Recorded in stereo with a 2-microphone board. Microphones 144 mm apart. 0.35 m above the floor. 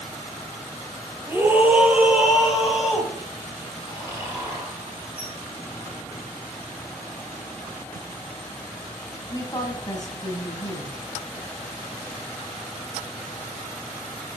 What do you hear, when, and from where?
1.3 s a scream: 15° right (ahead or behind), 1.3 m; by 3.1 s centre (ahead or behind), 2.5 m
3.9 s snoring: 20° right (ahead or behind), 4.5 m
5.2 s a squeak: 90° right, 5 m
9.3 s a woman speaking: 25° left (ahead or behind), 3 m